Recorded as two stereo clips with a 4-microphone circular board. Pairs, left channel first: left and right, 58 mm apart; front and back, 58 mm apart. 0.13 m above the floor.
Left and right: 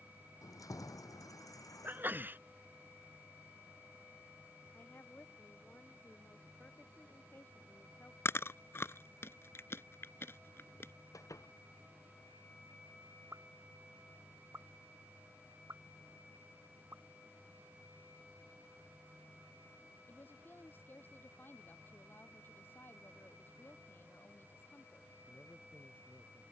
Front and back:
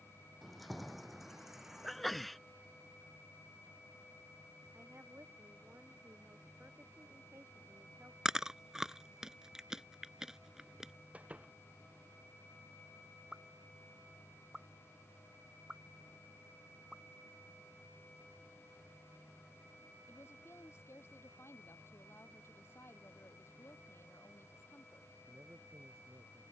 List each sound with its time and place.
0.4 s keys jangling: 90° left; by 2.3 s 100° left
1.8 s a sneeze: 85° right
4.7 s a woman speaking: 145° left
8.2 s chewing: 105° left
11.1 s a door slam: 115° left
13.3 s a pop: 105° right
20.1 s a woman speaking: 40° left
25.3 s a man speaking: 150° left